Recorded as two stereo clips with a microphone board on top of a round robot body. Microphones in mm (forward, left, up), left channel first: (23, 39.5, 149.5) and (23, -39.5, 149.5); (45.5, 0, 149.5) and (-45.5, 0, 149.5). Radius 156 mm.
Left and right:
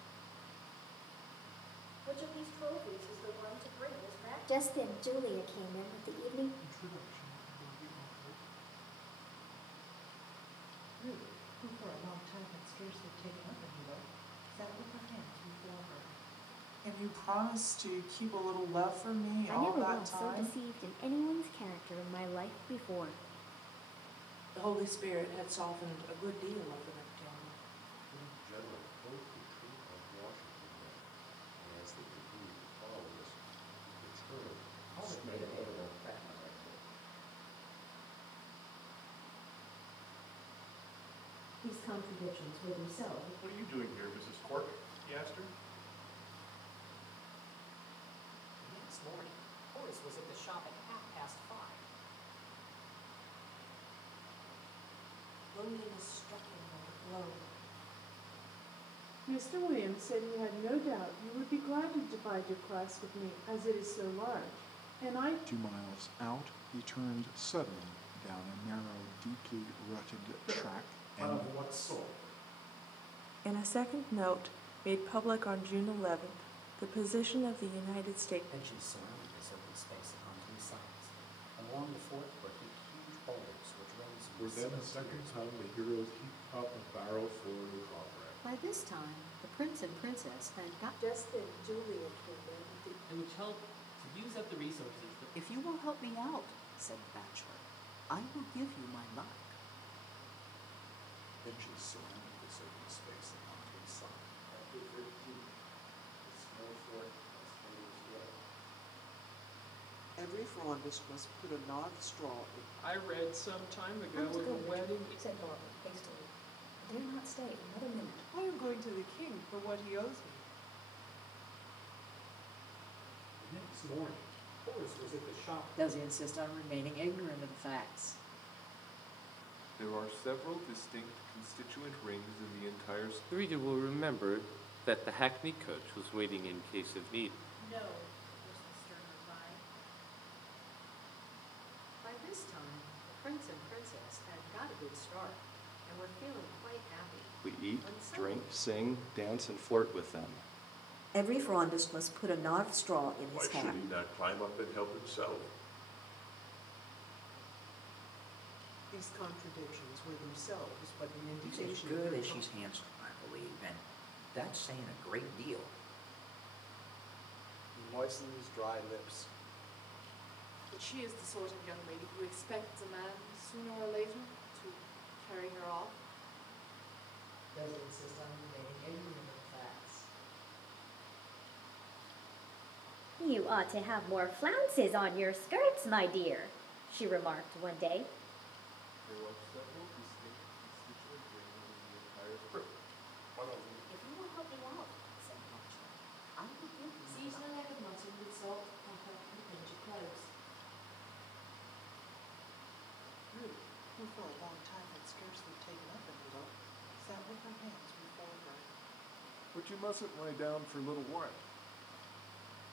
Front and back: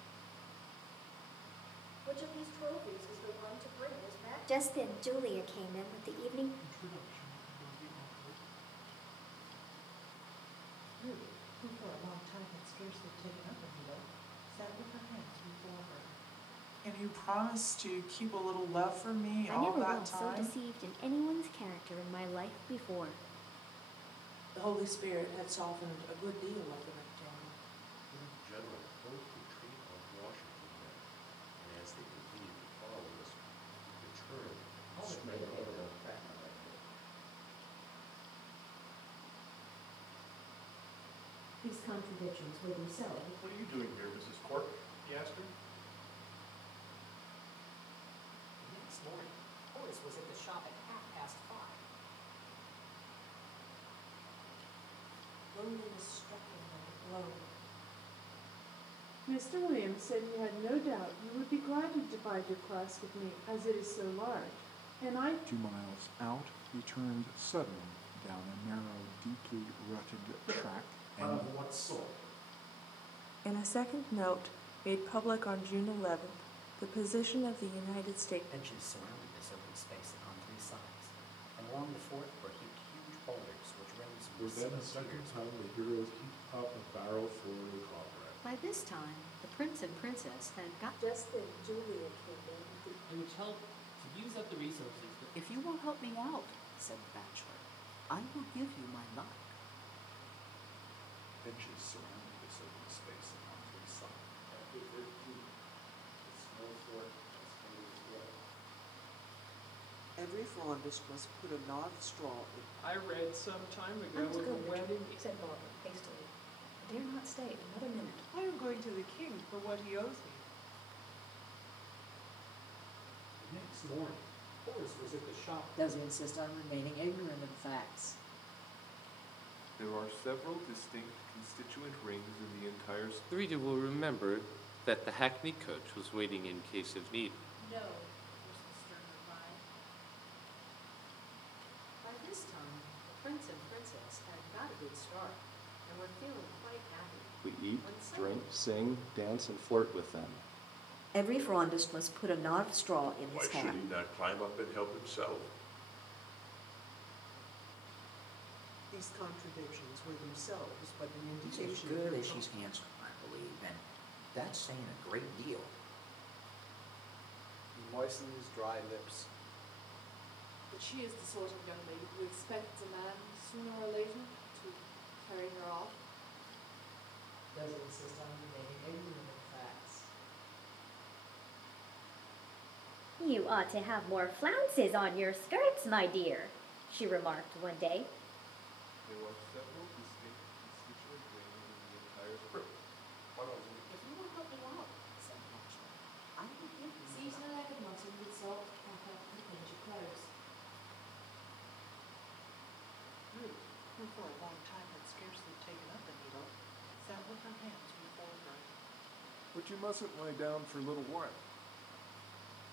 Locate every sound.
2.0 s a woman speaking: 165° right, 5 m
4.5 s a woman speaking: 95° left, 1.7 m
6.6 s a man speaking: 115° left, 3.5 m
11.0 s a woman speaking: 165° right, 4.5 m
16.8 s a woman speaking: 85° right, 2 m
19.5 s a woman speaking: 85° left, 1.1 m
24.6 s a woman speaking: 155° right, 2.5 m
28.1 s a man speaking: 90° right, 3 m
35.0 s a man speaking: 155° left, 5 m
41.6 s a woman speaking: 170° left, 5 m
43.4 s a man speaking: 155° left, 5 m
48.6 s a man speaking: 135° left, 4.5 m
55.5 s a woman speaking: 150° left, 4.5 m
59.3 s a woman speaking: 130° right, 1.3 m
65.5 s a man speaking: 160° left, 0.8 m
70.5 s a man speaking: 165° left, 4.5 m
73.5 s a woman speaking: 45° right, 1.0 m
78.5 s a man speaking: 95° right, 2.5 m
84.4 s a man speaking: 160° left, 3 m
88.4 s a woman speaking: 80° right, 1.2 m
91.0 s a woman speaking: 45° left, 2.5 m
93.1 s a man speaking: 170° left, 6 m
95.3 s a woman speaking: 55° left, 1.1 m
101.4 s a man speaking: 105° left, 3 m
104.5 s a man speaking: 140° left, 5 m
110.2 s a woman speaking: 125° left, 1.2 m
112.8 s a woman speaking: 55° left, 1.7 m
114.2 s a woman speaking: 95° left, 2.5 m
118.3 s a woman speaking: 80° left, 1.9 m
123.4 s a man speaking: 160° right, 3.5 m
125.8 s a woman speaking: 15° right, 1.2 m
129.8 s a man speaking: 50° left, 1.5 m
133.3 s a man speaking: 80° right, 0.8 m
137.6 s a woman speaking: 165° right, 3 m
142.0 s a woman speaking: 170° right, 3 m
147.4 s a man speaking: straight behind, 1.1 m
151.1 s a woman speaking: 115° right, 1.3 m
153.3 s a man speaking: 90° left, 2.5 m
158.9 s a woman speaking: 125° left, 2 m
161.4 s a man speaking: 155° right, 1.7 m
167.8 s a man speaking: 120° left, 3 m
170.7 s a woman speaking: straight behind, 2 m
177.6 s a woman speaking: 165° right, 5 m
183.2 s a woman speaking: 125° right, 1.0 m
189.1 s a man speaking: 155° right, 3 m
192.5 s a man speaking: 45° right, 1.4 m
193.9 s a woman speaking: 160° left, 4 m
197.1 s a woman speaking: 165° left, 4.5 m
203.3 s a woman speaking: 70° left, 2 m
209.5 s a man speaking: 135° left, 0.8 m